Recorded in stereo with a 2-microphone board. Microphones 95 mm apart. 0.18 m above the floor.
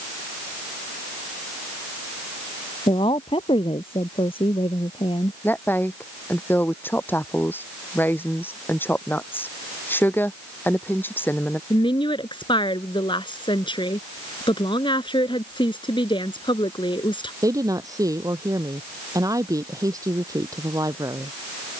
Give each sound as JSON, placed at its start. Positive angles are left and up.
{"t": 2.9, "sound": "a woman speaking", "side_deg": 70}
{"t": 5.4, "sound": "a woman speaking", "side_deg": 20}
{"t": 11.7, "sound": "a woman speaking", "side_deg": 60}
{"t": 17.4, "sound": "a woman speaking", "side_deg": -35}